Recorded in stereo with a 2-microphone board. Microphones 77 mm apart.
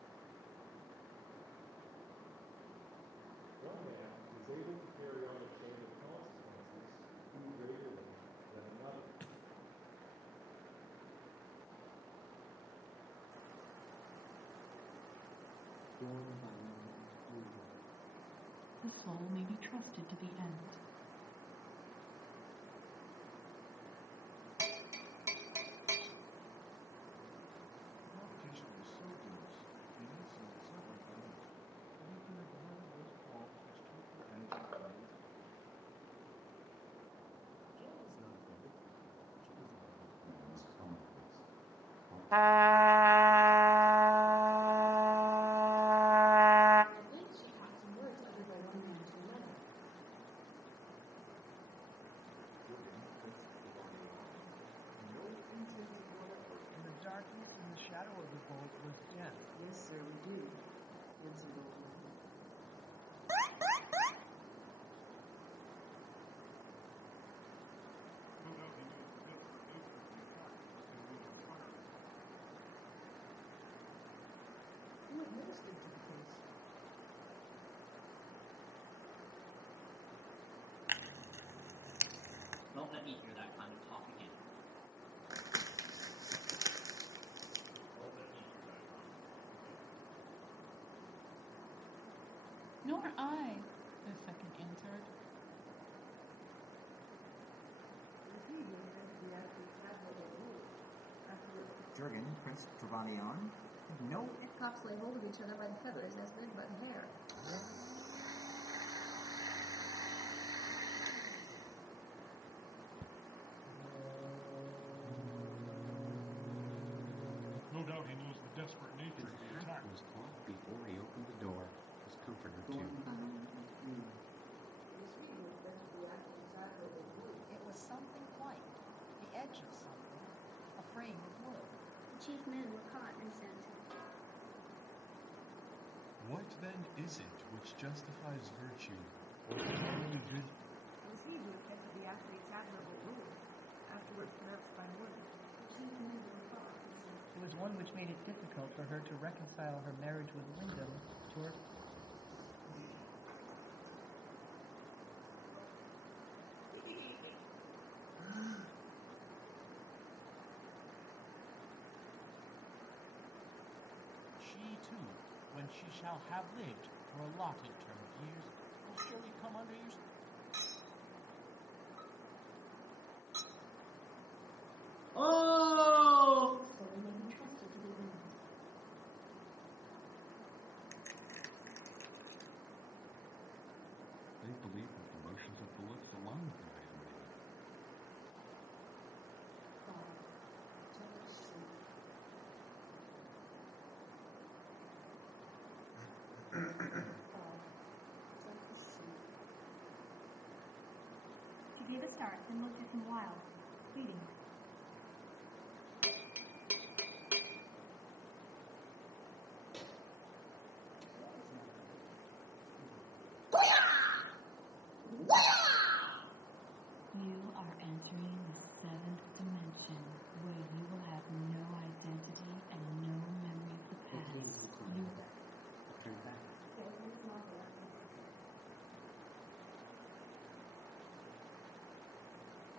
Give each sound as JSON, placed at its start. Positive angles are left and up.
{"t": 3.6, "sound": "a man speaking", "side_deg": -75, "distance_m": 5.0}
{"t": 9.2, "sound": "a dropped coin", "side_deg": 25, "distance_m": 4.0}
{"t": 16.0, "sound": "a man speaking", "side_deg": 80, "distance_m": 4.5}
{"t": 18.8, "sound": "a woman speaking", "side_deg": -15, "distance_m": 1.6}
{"t": 24.6, "sound": "a bell", "side_deg": -40, "distance_m": 1.7}
{"t": 28.1, "sound": "a man speaking", "side_deg": 10, "distance_m": 1.3}
{"t": 34.2, "sound": "crushing", "side_deg": -40, "distance_m": 3.0}
{"t": 37.8, "sound": "a man speaking", "side_deg": -10, "distance_m": 3.0}
{"t": 40.2, "sound": "a man speaking", "side_deg": -50, "distance_m": 5.5}
{"t": 42.3, "sound": "a trumpet", "side_deg": -35, "distance_m": 0.5}
{"t": 46.9, "sound": "a woman speaking", "side_deg": 65, "distance_m": 6.5}
{"t": 52.6, "sound": "a man speaking", "side_deg": -50, "distance_m": 4.0}
{"t": 56.7, "sound": "a woman speaking", "side_deg": 20, "distance_m": 1.0}
{"t": 59.5, "sound": "a woman speaking", "side_deg": -55, "distance_m": 2.5}
{"t": 63.3, "sound": "an alarm", "side_deg": -40, "distance_m": 0.8}
{"t": 68.4, "sound": "a man speaking", "side_deg": 35, "distance_m": 1.9}
{"t": 75.1, "sound": "a woman speaking", "side_deg": 60, "distance_m": 3.5}
{"t": 80.9, "sound": "tearing paper", "side_deg": -35, "distance_m": 0.8}
{"t": 82.7, "sound": "a man speaking", "side_deg": 10, "distance_m": 2.0}
{"t": 85.3, "sound": "crumpling", "side_deg": -50, "distance_m": 0.7}
{"t": 88.0, "sound": "a man speaking", "side_deg": 10, "distance_m": 7.5}
{"t": 92.8, "sound": "a woman speaking", "side_deg": -10, "distance_m": 1.2}
{"t": 98.2, "sound": "a woman speaking", "side_deg": -50, "distance_m": 3.0}
{"t": 102.0, "sound": "a man speaking", "side_deg": 45, "distance_m": 1.5}
{"t": 104.6, "sound": "a woman speaking", "side_deg": 60, "distance_m": 2.5}
{"t": 107.3, "sound": "a blender", "side_deg": -60, "distance_m": 0.7}
{"t": 113.7, "sound": "singing", "side_deg": 10, "distance_m": 4.0}
{"t": 117.7, "sound": "a man speaking", "side_deg": -15, "distance_m": 1.2}
{"t": 119.2, "sound": "a man speaking", "side_deg": 5, "distance_m": 3.0}
{"t": 122.7, "sound": "a man speaking", "side_deg": -60, "distance_m": 2.5}
{"t": 124.9, "sound": "a woman speaking", "side_deg": -65, "distance_m": 7.0}
{"t": 127.5, "sound": "a woman speaking", "side_deg": 0, "distance_m": 1.3}
{"t": 132.1, "sound": "a woman speaking", "side_deg": -5, "distance_m": 3.5}
{"t": 133.9, "sound": "a snare drum", "side_deg": -5, "distance_m": 6.5}
{"t": 136.2, "sound": "a man speaking", "side_deg": 0, "distance_m": 1.0}
{"t": 139.5, "sound": "a gunshot", "side_deg": -20, "distance_m": 5.5}
{"t": 141.0, "sound": "a woman speaking", "side_deg": -40, "distance_m": 1.7}
{"t": 145.6, "sound": "a woman speaking", "side_deg": -75, "distance_m": 7.5}
{"t": 147.3, "sound": "a man speaking", "side_deg": -20, "distance_m": 1.0}
{"t": 150.5, "sound": "footsteps", "side_deg": -85, "distance_m": 4.5}
{"t": 152.6, "sound": "a sliding door", "side_deg": -45, "distance_m": 5.0}
{"t": 156.7, "sound": "a giggle", "side_deg": 50, "distance_m": 1.4}
{"t": 158.2, "sound": "a gasp", "side_deg": -60, "distance_m": 2.5}
{"t": 164.4, "sound": "a man speaking", "side_deg": 5, "distance_m": 0.9}
{"t": 169.0, "sound": "a clink", "side_deg": -40, "distance_m": 0.9}
{"t": 175.2, "sound": "a shout", "side_deg": 15, "distance_m": 3.0}
{"t": 176.6, "sound": "a woman speaking", "side_deg": -15, "distance_m": 9.0}
{"t": 180.9, "sound": "a crack", "side_deg": 35, "distance_m": 1.3}
{"t": 184.4, "sound": "a man speaking", "side_deg": 15, "distance_m": 1.1}
{"t": 189.9, "sound": "a woman speaking", "side_deg": -60, "distance_m": 8.5}
{"t": 196.0, "sound": "throat clearing", "side_deg": 50, "distance_m": 3.0}
{"t": 197.3, "sound": "a woman speaking", "side_deg": -50, "distance_m": 6.0}
{"t": 201.8, "sound": "a woman speaking", "side_deg": -30, "distance_m": 2.0}
{"t": 206.0, "sound": "a bell", "side_deg": -20, "distance_m": 1.2}
{"t": 209.7, "sound": "a microwave", "side_deg": -5, "distance_m": 5.0}
{"t": 211.2, "sound": "a man speaking", "side_deg": 45, "distance_m": 7.0}
{"t": 213.5, "sound": "a shout", "side_deg": -60, "distance_m": 3.0}
{"t": 217.1, "sound": "a woman speaking", "side_deg": -20, "distance_m": 1.5}
{"t": 224.1, "sound": "a man speaking", "side_deg": 55, "distance_m": 4.0}
{"t": 226.8, "sound": "a woman speaking", "side_deg": -30, "distance_m": 8.0}